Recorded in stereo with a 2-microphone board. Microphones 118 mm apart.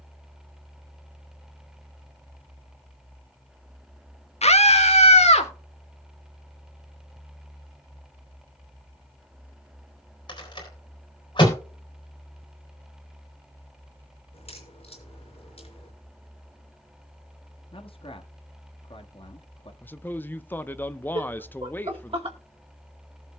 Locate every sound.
4.4 s a scream: 75° left (ahead or behind), 1.3 m; by 5.5 s 80° left, 2.5 m
10.3 s a rattle: 45° left (ahead or behind), 4 m
14.3 s a crack: 60° left (ahead or behind), 4 m
17.7 s a man speaking: 55° left (ahead or behind), 1.5 m
19.8 s a man speaking: 20° left (ahead or behind), 0.7 m
21.1 s laughter: 55° right (ahead or behind), 1.0 m